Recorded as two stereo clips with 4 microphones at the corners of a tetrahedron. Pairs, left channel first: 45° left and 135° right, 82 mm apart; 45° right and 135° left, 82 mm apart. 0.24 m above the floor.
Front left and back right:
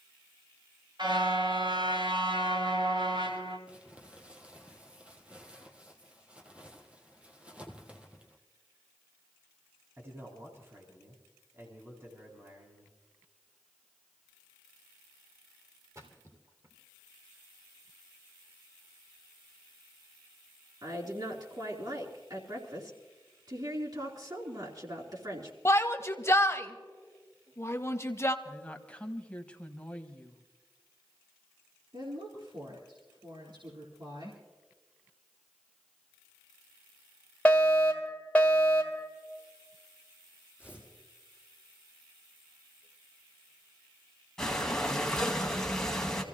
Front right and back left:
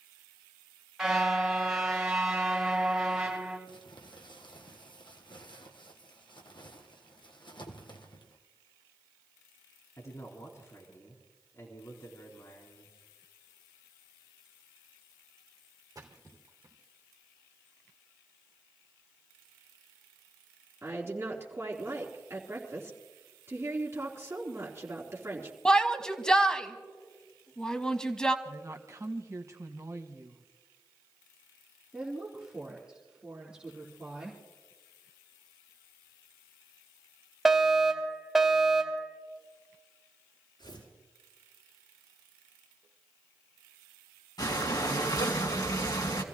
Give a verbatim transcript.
I did not want to frighten you, and he looked at her admiringly. I did not quite like, at breakfast, to hear you talk so much about the French. Why won't you die? Why won't you die? I did not come here to annoy you. Then look for it, Florence would reply.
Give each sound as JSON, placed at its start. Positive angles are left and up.
{"t": 1.0, "sound": "a car horn", "azimuth_deg": -140, "distance_m": 9.5}
{"t": 3.7, "sound": "crumpling", "azimuth_deg": -60, "distance_m": 1.7}
{"t": 10.0, "sound": "a man speaking", "azimuth_deg": -80, "distance_m": 2.5}
{"t": 15.9, "sound": "a splash", "azimuth_deg": 175, "distance_m": 3.0}
{"t": 20.8, "sound": "a woman speaking", "azimuth_deg": -165, "distance_m": 3.5}
{"t": 25.6, "sound": "a shout", "azimuth_deg": 25, "distance_m": 1.1}
{"t": 28.4, "sound": "a woman speaking", "azimuth_deg": 115, "distance_m": 1.5}
{"t": 31.9, "sound": "a woman speaking", "azimuth_deg": -145, "distance_m": 3.5}
{"t": 37.5, "sound": "a fire alarm", "azimuth_deg": 55, "distance_m": 1.9}
{"t": 40.6, "sound": "tearing paper", "azimuth_deg": -60, "distance_m": 6.5}
{"t": 44.4, "sound": "breathing", "azimuth_deg": -35, "distance_m": 1.7}